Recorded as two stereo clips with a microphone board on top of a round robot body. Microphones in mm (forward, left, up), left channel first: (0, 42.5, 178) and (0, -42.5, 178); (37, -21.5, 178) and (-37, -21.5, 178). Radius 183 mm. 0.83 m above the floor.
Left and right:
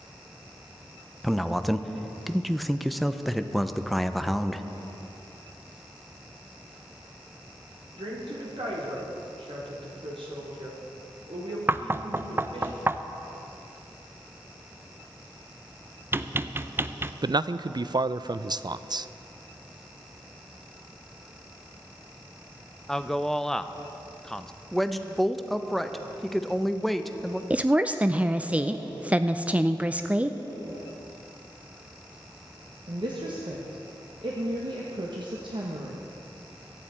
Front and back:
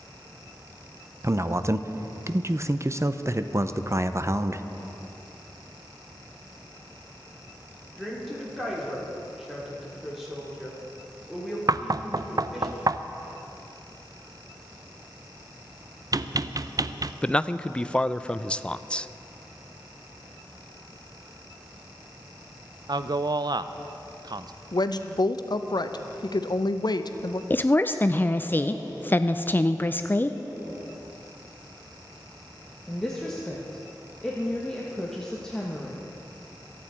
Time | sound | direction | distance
1.2 | a man speaking | straight behind | 0.8 m
8.0 | a woman speaking | 95° right | 3.5 m
11.7 | knocking | 150° right | 0.6 m
17.2 | a man speaking | 75° right | 0.6 m
22.9 | a man speaking | 175° left | 0.6 m
24.7 | a woman speaking | straight ahead | 0.8 m
27.5 | a woman speaking | 30° right | 0.7 m
32.9 | a woman speaking | 80° right | 1.6 m